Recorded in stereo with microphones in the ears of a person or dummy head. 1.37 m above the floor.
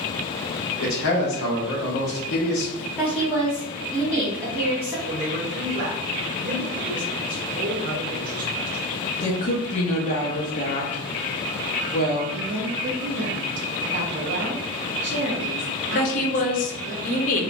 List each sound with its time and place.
0.8 s a man speaking: 70° left (ahead or behind), 0.8 m
3.0 s a woman speaking: centre (ahead or behind), 1.2 m
5.1 s a man speaking: 50° right (ahead or behind), 1.2 m
9.2 s a woman speaking: 40° left (ahead or behind), 0.6 m
12.3 s a woman speaking: 65° right (ahead or behind), 0.6 m
15.9 s a woman speaking: 40° left (ahead or behind), 0.6 m